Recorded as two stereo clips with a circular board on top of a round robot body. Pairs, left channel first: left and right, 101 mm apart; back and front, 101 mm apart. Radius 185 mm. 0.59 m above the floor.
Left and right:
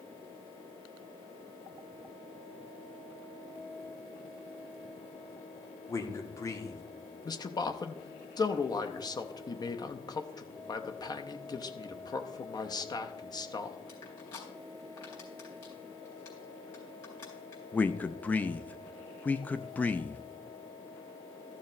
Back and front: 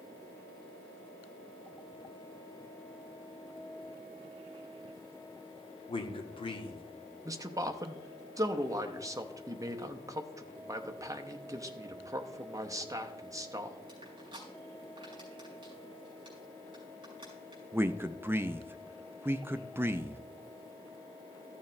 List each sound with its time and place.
5.9 s a man speaking: 150° left, 1.6 m
7.2 s a man speaking: 50° left, 0.9 m
13.9 s crushing: 45° left, 4 m
17.7 s a man speaking: 35° left, 0.6 m